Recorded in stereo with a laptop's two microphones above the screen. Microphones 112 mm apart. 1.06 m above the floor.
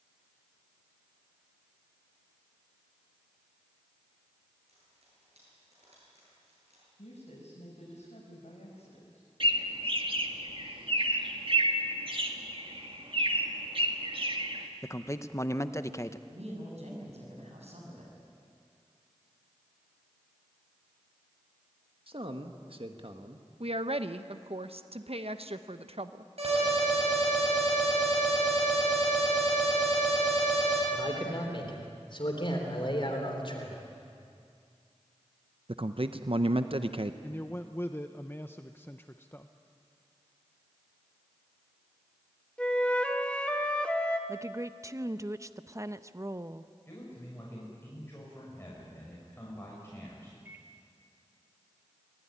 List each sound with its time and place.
4.7 s frying: 70° right (ahead or behind), 10 m
7.0 s a woman speaking: 80° left, 6.5 m
9.4 s a bird: 50° right (ahead or behind), 2.0 m
14.8 s a man speaking: 25° left (ahead or behind), 0.7 m
16.3 s a woman speaking: 70° right (ahead or behind), 7.5 m
22.1 s a man speaking: 55° right (ahead or behind), 1.4 m
23.6 s a woman speaking: 60° right (ahead or behind), 1.0 m
26.4 s an alarm: 65° right (ahead or behind), 7.5 m
30.9 s a man speaking: 50° left (ahead or behind), 3.5 m
35.7 s a man speaking: 55° right (ahead or behind), 0.6 m
37.2 s a man speaking: 20° left (ahead or behind), 0.9 m
42.6 s a flute: 10° left (ahead or behind), 1.1 m
44.3 s a woman speaking: 25° right (ahead or behind), 0.8 m
46.9 s a man speaking: 20° left (ahead or behind), 6 m
50.5 s a microwave: 20° right (ahead or behind), 2.5 m